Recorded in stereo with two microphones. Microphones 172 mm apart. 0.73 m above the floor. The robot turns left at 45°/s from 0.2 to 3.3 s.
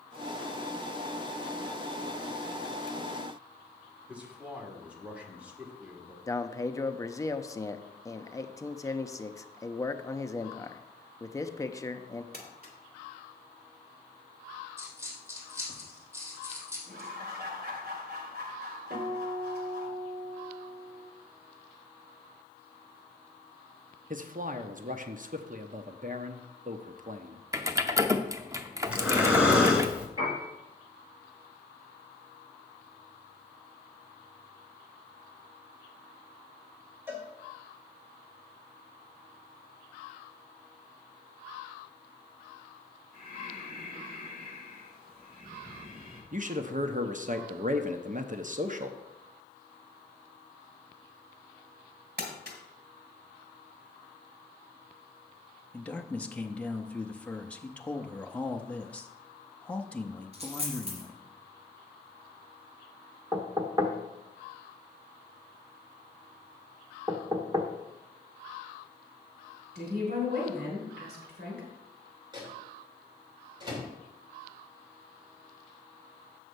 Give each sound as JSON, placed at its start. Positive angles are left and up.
{"t": 4.1, "sound": "a man speaking", "side_deg": -10, "distance_m": 1.7}
{"t": 6.3, "sound": "a man speaking", "side_deg": 20, "distance_m": 0.5}
{"t": 12.3, "sound": "crumpling", "side_deg": -60, "distance_m": 2.5}
{"t": 14.8, "sound": "a dropped coin", "side_deg": -15, "distance_m": 3.0}
{"t": 16.9, "sound": "laughter", "side_deg": -70, "distance_m": 3.0}
{"t": 18.9, "sound": "a guitar", "side_deg": -80, "distance_m": 2.5}
{"t": 24.1, "sound": "a man speaking", "side_deg": -50, "distance_m": 0.7}
{"t": 27.5, "sound": "typing on a keyboard", "side_deg": -20, "distance_m": 0.6}
{"t": 28.9, "sound": "breathing", "side_deg": -5, "distance_m": 1.7}
{"t": 30.2, "sound": "a piano", "side_deg": -25, "distance_m": 5.0}
{"t": 37.1, "sound": "a cowbell", "side_deg": -15, "distance_m": 1.8}
{"t": 43.1, "sound": "breathing", "side_deg": -55, "distance_m": 4.5}
{"t": 46.3, "sound": "a man speaking", "side_deg": -50, "distance_m": 0.6}
{"t": 52.2, "sound": "crumpling", "side_deg": -80, "distance_m": 2.5}
{"t": 55.7, "sound": "a man speaking", "side_deg": 10, "distance_m": 0.7}
{"t": 60.3, "sound": "a dropped coin", "side_deg": -35, "distance_m": 3.0}
{"t": 63.3, "sound": "knocking", "side_deg": -20, "distance_m": 1.1}
{"t": 69.8, "sound": "a woman speaking", "side_deg": -70, "distance_m": 3.0}
{"t": 72.3, "sound": "a microwave", "side_deg": -25, "distance_m": 2.5}